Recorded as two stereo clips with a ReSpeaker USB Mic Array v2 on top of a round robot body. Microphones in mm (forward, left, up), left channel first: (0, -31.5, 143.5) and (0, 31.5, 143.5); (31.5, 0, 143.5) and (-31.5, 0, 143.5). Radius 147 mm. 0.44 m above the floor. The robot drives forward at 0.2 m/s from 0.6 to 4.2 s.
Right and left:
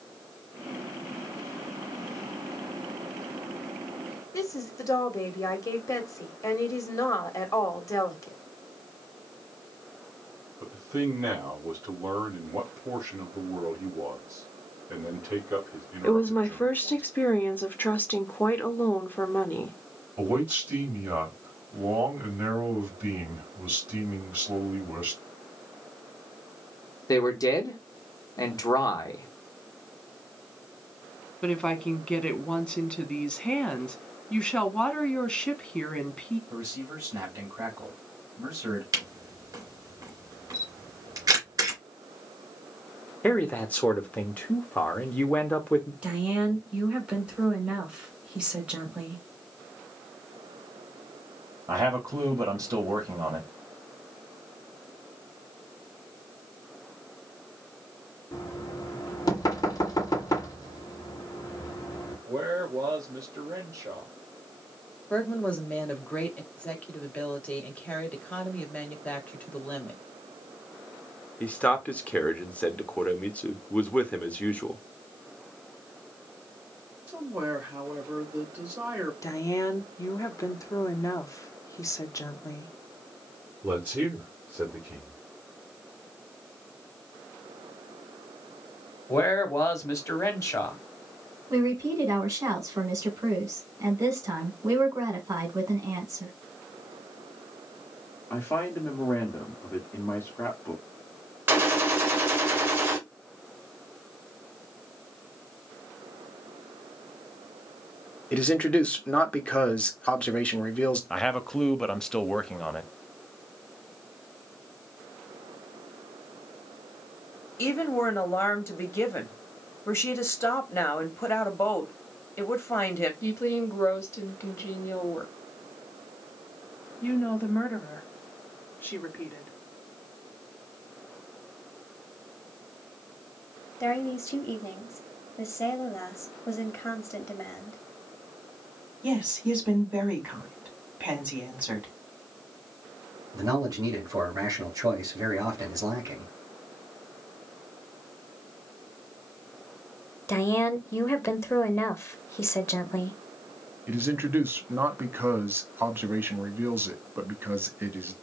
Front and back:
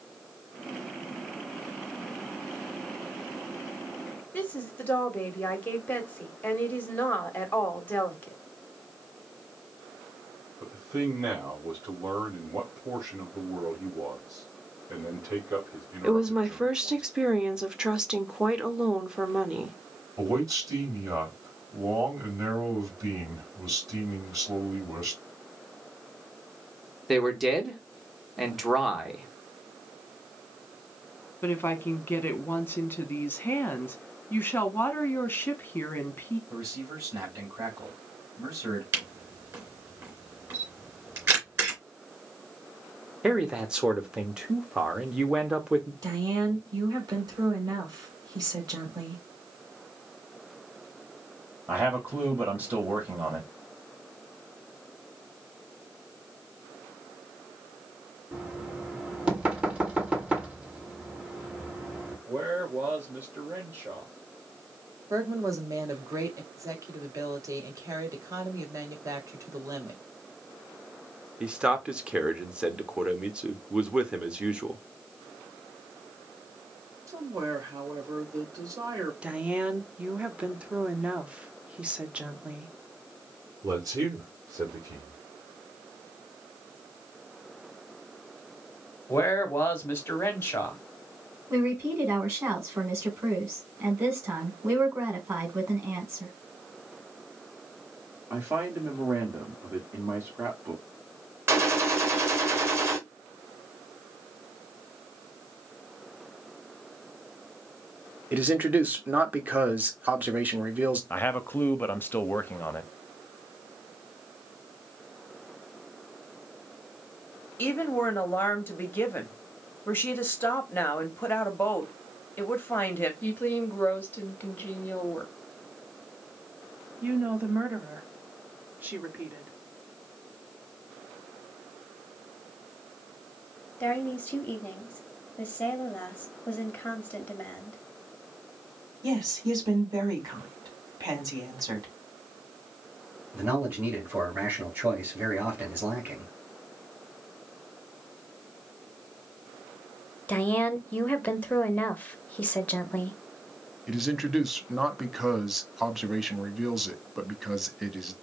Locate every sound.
4.3 s a woman speaking: 60° right, 1.5 m
10.6 s a man speaking: 145° left, 2.5 m
16.0 s a woman speaking: 110° right, 1.1 m
20.2 s a man speaking: 155° left, 3.5 m
27.1 s a man speaking: 90° right, 1.3 m
31.4 s a woman speaking: 25° right, 1.3 m
36.5 s a man speaking: 145° left, 3 m
38.9 s a camera shutter: 130° left, 3 m
43.2 s a man speaking: 120° right, 1.1 m
46.0 s a woman speaking: 165° left, 3 m
51.7 s a man speaking: 120° left, 3.5 m
58.3 s knocking: 105° right, 1.7 m
62.3 s a man speaking: 120° left, 3 m
65.1 s a woman speaking: 155° right, 1.7 m
71.4 s a man speaking: 125° right, 1.2 m
77.1 s a man speaking: 150° left, 2.5 m
79.2 s a woman speaking: 110° right, 1.2 m
83.6 s a man speaking: 155° left, 1.5 m
89.1 s a man speaking: 55° right, 1.6 m
91.5 s a woman speaking: 130° left, 2.5 m
98.3 s a woman speaking: 130° right, 1.5 m
101.5 s a gunshot: 140° left, 1.4 m
108.3 s a man speaking: 145° right, 1.2 m
111.1 s a man speaking: 15° right, 0.8 m
117.6 s a woman speaking: 50° right, 1.3 m
123.2 s a woman speaking: 55° right, 1.4 m
127.0 s a woman speaking: 135° right, 1.5 m
133.8 s a woman speaking: 55° right, 1.6 m
139.0 s a woman speaking: 155° left, 3 m
143.3 s a man speaking: 125° left, 3 m
150.3 s a woman speaking: 60° right, 1.1 m
153.9 s a man speaking: 100° left, 1.0 m